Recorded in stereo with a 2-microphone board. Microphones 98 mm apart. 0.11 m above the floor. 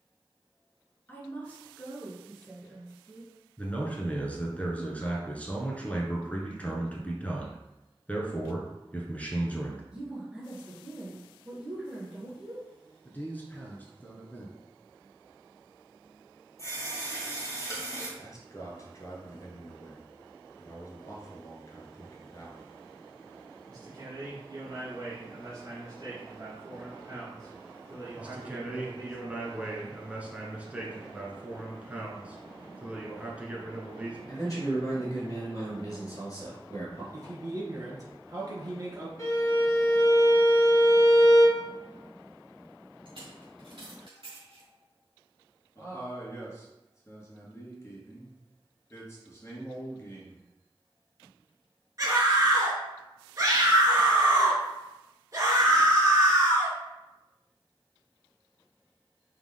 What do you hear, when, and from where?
1.1 s a woman speaking: 20° left (ahead or behind), 1.3 m; by 3.3 s 5° right (ahead or behind), 1.9 m
3.6 s a man speaking: 15° left (ahead or behind), 1.1 m
9.9 s a woman speaking: 10° right (ahead or behind), 1.5 m
13.1 s a man speaking: 20° left (ahead or behind), 1.1 m
16.6 s a running tap: 30° left (ahead or behind), 1.9 m
18.2 s a man speaking: 35° left (ahead or behind), 1.3 m
23.7 s a man speaking: 40° right (ahead or behind), 2.5 m
28.2 s a man speaking: 15° right (ahead or behind), 1.1 m
34.3 s a man speaking: 40° left (ahead or behind), 1.9 m
37.1 s a man speaking: 40° right (ahead or behind), 1.5 m
39.2 s a violin: 35° left (ahead or behind), 2.5 m
43.0 s a dropped coin: 55° right (ahead or behind), 2 m
45.8 s a man speaking: 30° left (ahead or behind), 1.8 m
52.0 s a scream: 35° right (ahead or behind), 1.8 m